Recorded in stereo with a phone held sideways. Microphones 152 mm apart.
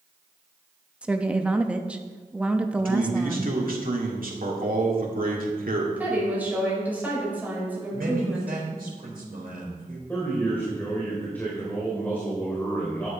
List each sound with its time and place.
1.0 s a woman speaking: 10° right (ahead or behind), 0.7 m
2.8 s a man speaking: 70° right (ahead or behind), 2.5 m
6.0 s a woman speaking: 10° right (ahead or behind), 4.5 m
7.9 s a man speaking: 75° right (ahead or behind), 3.5 m
10.1 s a man speaking: 10° left (ahead or behind), 3 m